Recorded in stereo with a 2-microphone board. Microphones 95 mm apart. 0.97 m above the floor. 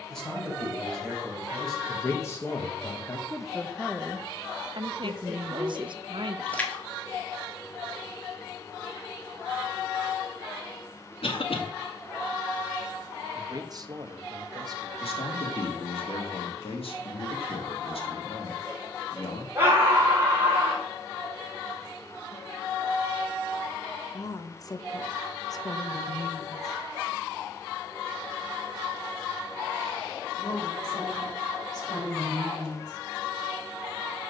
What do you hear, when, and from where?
0.1 s a man speaking: 5° left (ahead or behind), 4.5 m
1.9 s a man speaking: 30° left (ahead or behind), 1.0 m
3.3 s a woman speaking: centre (ahead or behind), 0.7 m
4.7 s a woman speaking: 55° right (ahead or behind), 0.6 m
6.5 s a splash: 15° left (ahead or behind), 1.4 m
11.2 s a cough: 70° left (ahead or behind), 1.9 m
13.3 s a man speaking: 45° right (ahead or behind), 0.9 m
15.0 s a man speaking: 75° left (ahead or behind), 1.6 m
19.6 s a scream: 20° right (ahead or behind), 3.5 m
24.1 s a woman speaking: 40° left (ahead or behind), 0.8 m
30.4 s a woman speaking: 45° left (ahead or behind), 4 m